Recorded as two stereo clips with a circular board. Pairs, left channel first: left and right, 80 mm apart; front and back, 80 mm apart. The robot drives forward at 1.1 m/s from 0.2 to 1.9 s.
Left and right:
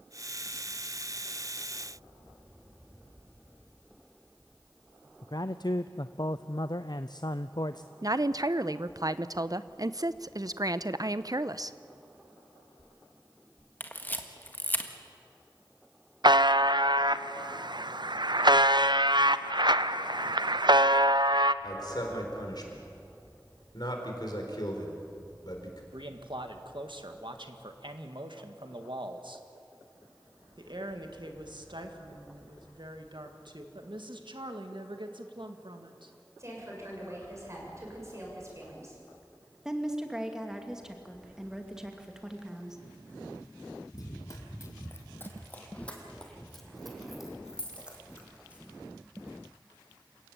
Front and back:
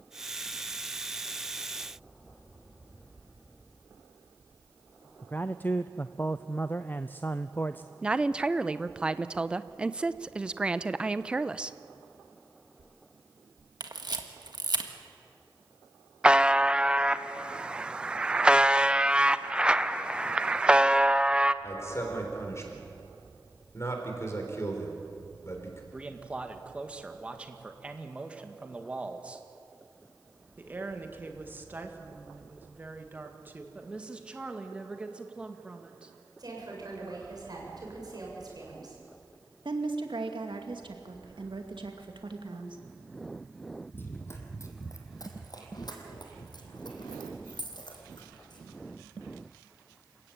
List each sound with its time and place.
5.2 s a man speaking: 65° left, 0.5 m
8.0 s a woman speaking: 105° right, 0.7 m
13.8 s a camera shutter: 155° left, 1.6 m
16.2 s a buzzer: 105° right, 0.5 m
21.6 s a man speaking: 55° left, 4.5 m
25.9 s a man speaking: 105° right, 1.8 m
30.6 s a woman speaking: 115° right, 2 m
33.8 s a woman speaking: 105° right, 1.7 m
36.4 s a woman speaking: 145° right, 7 m
39.6 s a woman speaking: 175° right, 2.5 m
43.9 s running footsteps: 60° left, 3 m; by 48.6 s 20° right, 4.5 m
47.6 s a dropped coin: 15° left, 3.5 m